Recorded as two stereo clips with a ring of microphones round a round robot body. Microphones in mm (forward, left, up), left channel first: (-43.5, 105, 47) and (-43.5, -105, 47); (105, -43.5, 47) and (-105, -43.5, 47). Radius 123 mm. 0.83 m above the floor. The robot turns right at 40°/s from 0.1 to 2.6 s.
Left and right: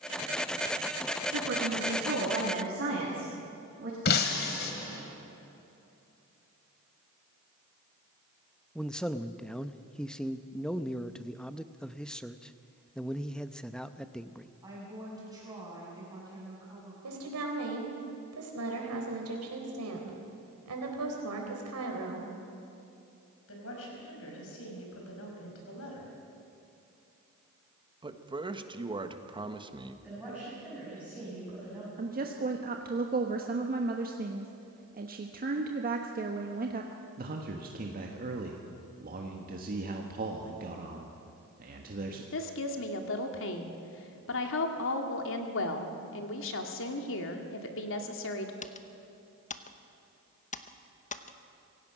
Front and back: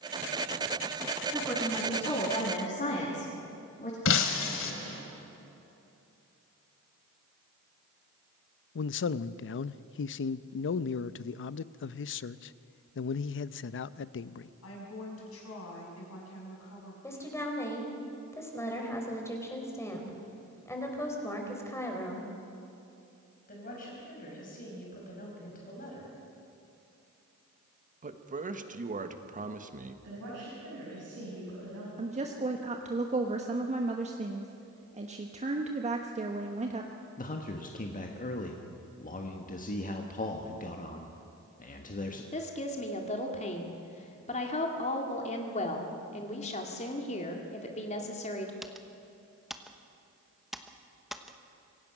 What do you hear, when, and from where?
1.3 s a woman speaking: 95° right, 8 m; by 4.0 s 45° right, 8 m
4.0 s breaking glass: 40° left, 1.2 m
8.8 s a man speaking: 5° left, 0.6 m
14.6 s a woman speaking: 15° right, 6 m
17.0 s a woman speaking: 75° right, 4 m
23.5 s a woman speaking: 55° left, 5 m
28.0 s a man speaking: 150° right, 1.3 m
30.0 s a woman speaking: 170° right, 7.5 m
32.0 s a woman speaking: 125° right, 1.2 m
37.2 s a man speaking: 45° right, 1.4 m
42.3 s a woman speaking: 60° left, 2.0 m
48.6 s typing on a keyboard: 95° left, 1.0 m